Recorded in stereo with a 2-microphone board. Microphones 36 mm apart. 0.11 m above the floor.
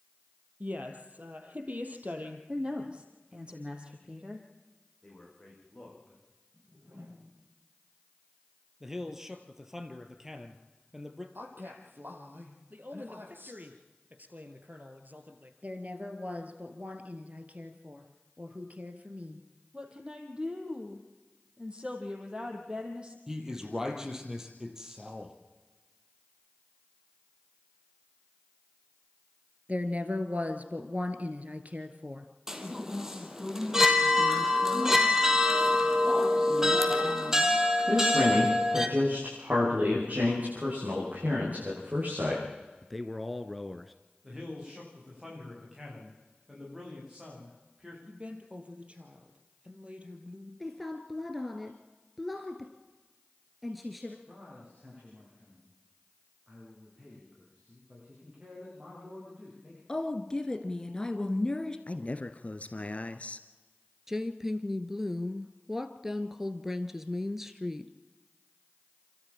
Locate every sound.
0.6 s a woman speaking: 50° right (ahead or behind), 3 m
2.5 s a woman speaking: 30° right (ahead or behind), 4 m
5.0 s a man speaking: 10° left (ahead or behind), 8 m
6.5 s a whoosh: 65° right (ahead or behind), 9 m
8.8 s a man speaking: 10° right (ahead or behind), 2.5 m
11.3 s a man speaking: 70° right (ahead or behind), 4 m
12.7 s a man speaking: 50° right (ahead or behind), 2.5 m
15.6 s a woman speaking: 40° right (ahead or behind), 2.5 m
19.7 s a woman speaking: 25° right (ahead or behind), 4 m
23.3 s a man speaking: 15° right (ahead or behind), 4 m
29.7 s a woman speaking: 45° right (ahead or behind), 2.0 m
32.5 s a chime: 15° right (ahead or behind), 1.8 m
37.9 s a woman speaking: 40° right (ahead or behind), 8 m
42.8 s a man speaking: centre (ahead or behind), 1.1 m
44.2 s a man speaking: 10° right (ahead or behind), 9.5 m
48.1 s a woman speaking: 35° right (ahead or behind), 3.5 m
50.6 s a woman speaking: centre (ahead or behind), 1.7 m
54.3 s a man speaking: 25° right (ahead or behind), 10 m
59.9 s a woman speaking: 20° left (ahead or behind), 1.7 m
61.9 s a man speaking: 40° left (ahead or behind), 1.4 m
64.1 s a woman speaking: 10° right (ahead or behind), 1.4 m